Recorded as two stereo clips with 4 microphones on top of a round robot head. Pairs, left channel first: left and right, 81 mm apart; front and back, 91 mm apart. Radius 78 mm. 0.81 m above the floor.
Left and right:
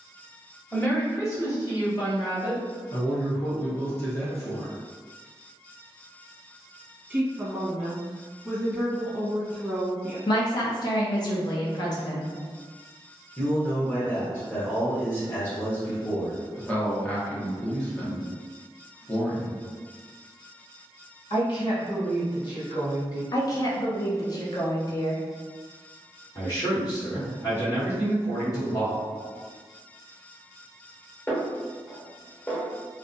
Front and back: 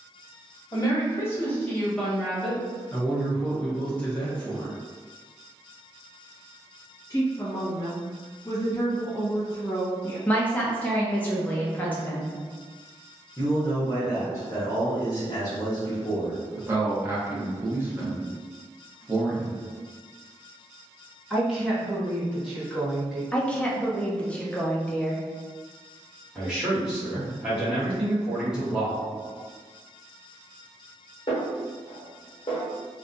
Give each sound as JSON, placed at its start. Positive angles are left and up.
{"t": 0.7, "sound": "a woman speaking", "azimuth_deg": 25, "distance_m": 1.1}
{"t": 2.9, "sound": "a man speaking", "azimuth_deg": 65, "distance_m": 0.7}
{"t": 7.1, "sound": "a woman speaking", "azimuth_deg": -25, "distance_m": 1.0}
{"t": 10.3, "sound": "a woman speaking", "azimuth_deg": 70, "distance_m": 0.6}
{"t": 13.4, "sound": "a man speaking", "azimuth_deg": 35, "distance_m": 0.9}
{"t": 16.6, "sound": "a man speaking", "azimuth_deg": 150, "distance_m": 0.9}
{"t": 21.3, "sound": "a woman speaking", "azimuth_deg": 100, "distance_m": 1.7}
{"t": 23.3, "sound": "a woman speaking", "azimuth_deg": 75, "distance_m": 0.6}
{"t": 26.4, "sound": "a man speaking", "azimuth_deg": 100, "distance_m": 1.5}
{"t": 31.3, "sound": "a snare drum", "azimuth_deg": 30, "distance_m": 0.8}